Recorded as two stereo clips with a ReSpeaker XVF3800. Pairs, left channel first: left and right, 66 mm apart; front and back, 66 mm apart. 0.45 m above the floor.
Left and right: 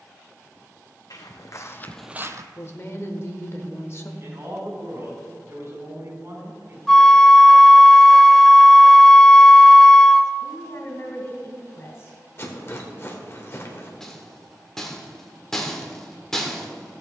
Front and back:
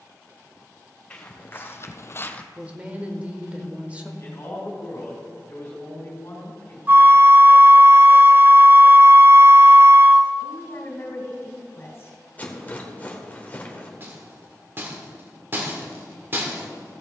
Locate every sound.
1.1 s footsteps: 65° left, 1.6 m; by 2.5 s 70° right, 0.8 m
2.5 s a woman speaking: 115° left, 1.1 m
4.2 s a man speaking: 45° right, 3.5 m
6.9 s a flute: 165° left, 0.5 m
10.4 s a woman speaking: 45° left, 3.5 m
12.4 s a rattle: 55° left, 1.4 m
14.0 s a rattle: 170° left, 1.5 m